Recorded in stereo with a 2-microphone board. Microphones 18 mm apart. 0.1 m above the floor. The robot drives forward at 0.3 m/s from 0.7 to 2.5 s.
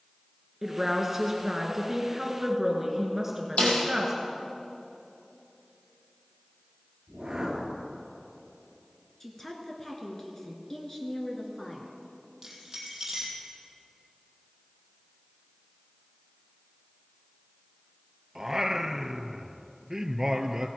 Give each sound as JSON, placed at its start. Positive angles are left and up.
{"t": 0.6, "sound": "a woman speaking", "side_deg": -20, "distance_m": 1.6}
{"t": 3.6, "sound": "a snare drum", "side_deg": 65, "distance_m": 2.5}
{"t": 7.1, "sound": "a whoosh", "side_deg": -40, "distance_m": 1.8}
{"t": 9.2, "sound": "a woman speaking", "side_deg": 20, "distance_m": 1.6}
{"t": 12.4, "sound": "keys jangling", "side_deg": -15, "distance_m": 2.5}
{"t": 18.4, "sound": "singing", "side_deg": -25, "distance_m": 0.7}